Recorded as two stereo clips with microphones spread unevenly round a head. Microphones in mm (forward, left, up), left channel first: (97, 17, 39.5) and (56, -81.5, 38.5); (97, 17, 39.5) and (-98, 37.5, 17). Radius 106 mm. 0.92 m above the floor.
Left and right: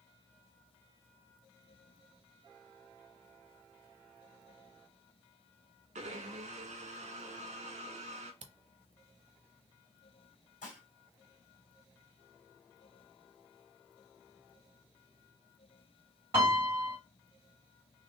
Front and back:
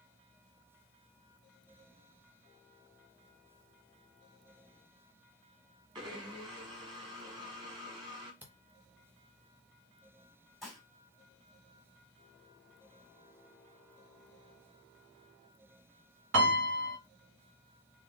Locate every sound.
6.0 s a blender: 115° right, 1.1 m
8.4 s a camera shutter: 105° right, 0.7 m
10.6 s dishes clattering: 85° left, 1.7 m
16.3 s a piano: straight behind, 2 m